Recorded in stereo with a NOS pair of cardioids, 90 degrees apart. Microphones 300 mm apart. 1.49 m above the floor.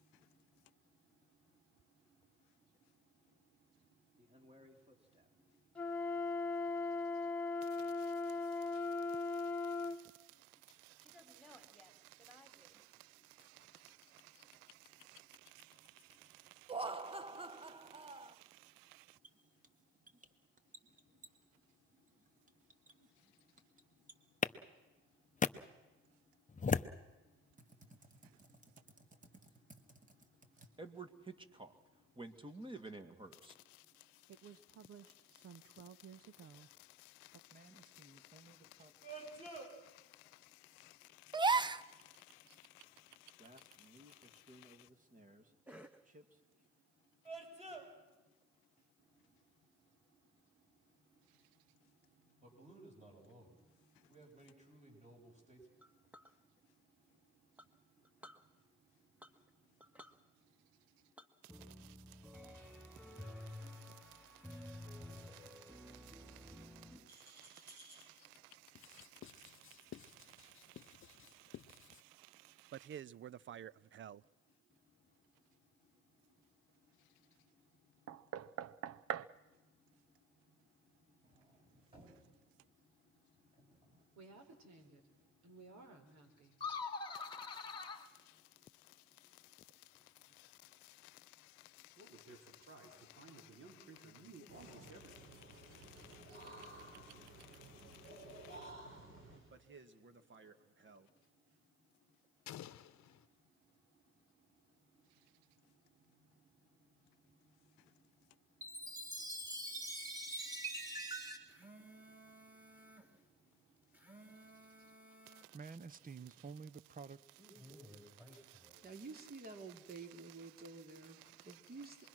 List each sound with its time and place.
4.2 s a man speaking: 20° right, 4 m
5.8 s a flute: 5° left, 1.9 m
11.0 s a woman speaking: straight ahead, 4 m
16.7 s laughter: 20° right, 1.2 m
19.2 s a squeak: 25° right, 1.7 m
24.4 s a clap: 25° left, 0.8 m
27.6 s typing on a keyboard: 25° right, 2.5 m
30.8 s a man speaking: 15° right, 2 m
34.3 s a woman speaking: 55° right, 1.1 m
37.5 s a man speaking: 30° right, 2.5 m
39.0 s a scream: 20° right, 6.5 m
41.3 s a gasp: 15° right, 0.7 m
43.4 s a man speaking: 25° right, 2.5 m
45.7 s a cough: 5° right, 1.1 m
47.2 s a scream: 20° right, 7.5 m
52.4 s a man speaking: 25° right, 8.5 m
55.8 s a clink: 5° right, 1.5 m
61.5 s a piano: 5° right, 9.5 m
67.1 s a rattle: 65° right, 9.5 m
68.8 s writing: 45° left, 0.5 m
72.7 s a man speaking: 45° right, 0.5 m
78.1 s knocking: 55° right, 0.7 m
81.2 s a sliding door: 20° right, 5.5 m
84.2 s a woman speaking: 70° right, 4.5 m
86.6 s laughter: 15° left, 1.2 m
92.0 s a man speaking: 45° right, 5 m
94.5 s laughter: 40° right, 5.5 m
99.5 s a man speaking: 40° right, 2 m
102.5 s an explosion: 70° left, 1.0 m
108.6 s a chime: 15° right, 3.5 m
111.5 s a phone buzzing: 5° right, 3.5 m
115.5 s a man speaking: 30° right, 1.0 m
117.4 s a man speaking: 15° right, 9 m
118.8 s a woman speaking: 30° right, 3 m